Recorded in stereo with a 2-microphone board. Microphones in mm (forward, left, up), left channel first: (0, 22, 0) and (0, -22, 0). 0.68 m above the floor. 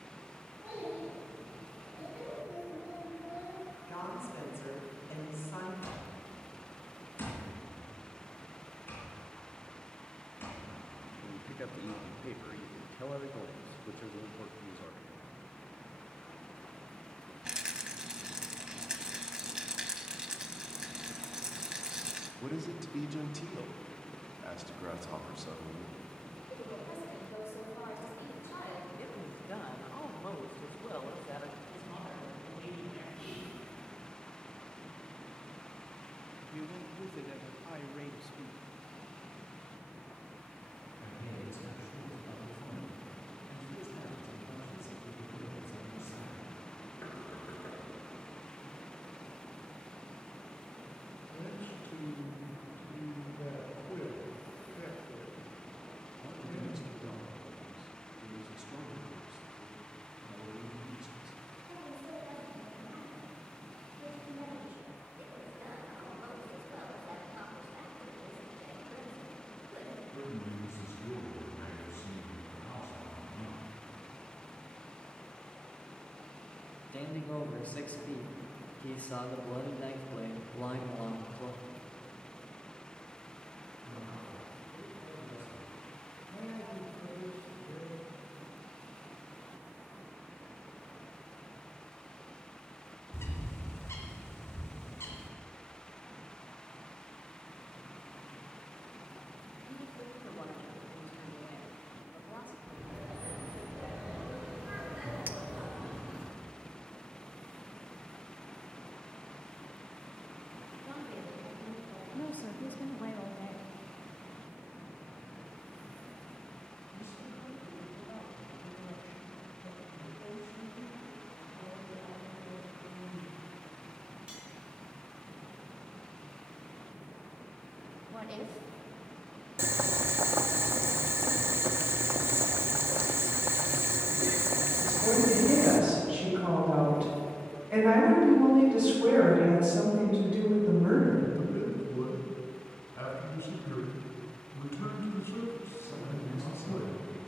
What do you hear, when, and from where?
0.6 s a child speaking: 35° right (ahead or behind), 4.5 m
3.9 s a woman speaking: 70° left (ahead or behind), 2.5 m
5.8 s an alarm clock: 50° left (ahead or behind), 3.5 m
11.2 s a man speaking: 35° left (ahead or behind), 0.6 m
17.4 s a rattle: 20° right (ahead or behind), 0.7 m
22.4 s a man speaking: 5° right (ahead or behind), 0.8 m
26.5 s a woman speaking: 70° left (ahead or behind), 2.5 m
29.0 s a woman speaking: 40° left (ahead or behind), 0.7 m
31.7 s a woman speaking: 5° right (ahead or behind), 3 m
33.1 s whispering: 15° left (ahead or behind), 1.7 m
36.5 s a man speaking: 5° left (ahead or behind), 0.6 m
41.0 s a man speaking: 80° left, 3.5 m
47.0 s knocking: 70° left (ahead or behind), 2.5 m
51.3 s a man speaking: 45° left (ahead or behind), 1.4 m
56.2 s a man speaking: 15° right (ahead or behind), 1.2 m
61.7 s a woman speaking: 60° right (ahead or behind), 4.5 m
65.2 s a woman speaking: 50° right (ahead or behind), 2.5 m
70.1 s a man speaking: 75° left (ahead or behind), 4.5 m
76.9 s a man speaking: 35° left (ahead or behind), 1.1 m
83.8 s a man speaking: 60° right (ahead or behind), 4.5 m
86.3 s a man speaking: 50° left (ahead or behind), 1.7 m
93.1 s a bird: 80° left, 1.9 m
99.7 s a woman speaking: 45° left (ahead or behind), 1.5 m
102.7 s laughter: 30° right (ahead or behind), 1.6 m
105.3 s a clink: 45° right (ahead or behind), 0.6 m
110.8 s a woman speaking: 20° right (ahead or behind), 1.3 m
112.1 s a woman speaking: 40° left (ahead or behind), 0.8 m
116.9 s a man speaking: 75° left (ahead or behind), 3 m
121.5 s a woman speaking: 10° left (ahead or behind), 4 m
124.3 s cutlery clinking: 25° right (ahead or behind), 2.5 m
128.1 s a woman speaking: 20° right (ahead or behind), 0.8 m
129.6 s boiling: 55° right (ahead or behind), 0.6 m
134.8 s a woman speaking: 35° right (ahead or behind), 4.5 m
141.3 s a man speaking: 75° left (ahead or behind), 2.5 m
145.9 s a man speaking: 10° right (ahead or behind), 4.5 m